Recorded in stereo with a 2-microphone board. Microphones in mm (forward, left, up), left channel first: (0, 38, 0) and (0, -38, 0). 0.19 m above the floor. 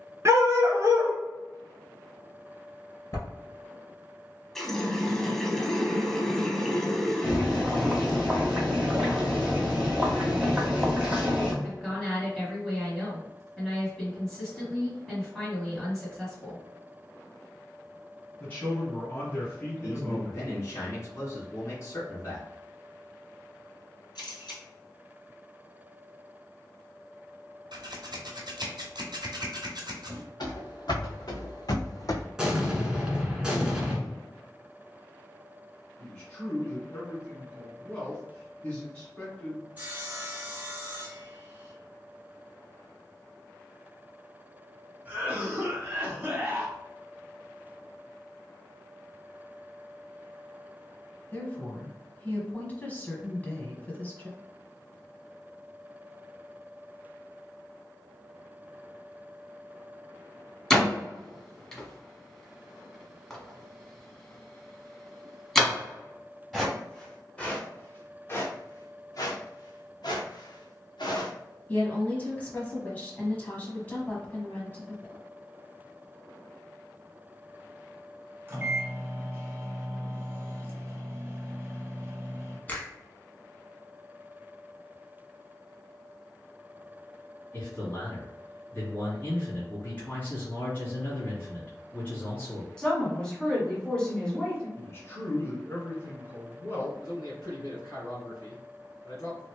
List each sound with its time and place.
0.2 s a dog barking: 40° right (ahead or behind), 1.0 m
3.1 s writing: 55° left (ahead or behind), 1.8 m
4.5 s a running tap: 5° left (ahead or behind), 0.7 m
7.2 s boiling: 5° right (ahead or behind), 1.3 m
11.6 s a woman speaking: 5° left (ahead or behind), 1.5 m
18.4 s a man speaking: 25° left (ahead or behind), 1.5 m
19.8 s a man speaking: 45° left (ahead or behind), 2.0 m
24.1 s a camera shutter: 80° left, 1.9 m
27.7 s scissors: 80° right, 1.1 m
30.4 s running footsteps: 75° left (ahead or behind), 1.5 m; by 32.2 s 50° left (ahead or behind), 0.6 m
32.4 s an explosion: 10° right (ahead or behind), 1.1 m
36.0 s a man speaking: 15° left (ahead or behind), 1.8 m
39.8 s sawing: 25° right (ahead or behind), 1.0 m
45.0 s a cough: 20° right (ahead or behind), 1.4 m
51.3 s a woman speaking: 25° left (ahead or behind), 1.0 m
60.7 s a door slam: 5° left (ahead or behind), 1.4 m
66.5 s footsteps: centre (ahead or behind), 1.6 m; by 71.3 s 85° left, 1.8 m
71.7 s a woman speaking: 20° left (ahead or behind), 1.4 m
78.5 s a microwave: 25° right (ahead or behind), 1.5 m
82.7 s a finger snap: 20° left (ahead or behind), 1.0 m
87.5 s a man speaking: 25° left (ahead or behind), 1.6 m
92.8 s a woman speaking: 10° left (ahead or behind), 1.8 m
94.8 s a man speaking: 35° left (ahead or behind), 1.6 m
97.0 s a man speaking: 45° left (ahead or behind), 1.7 m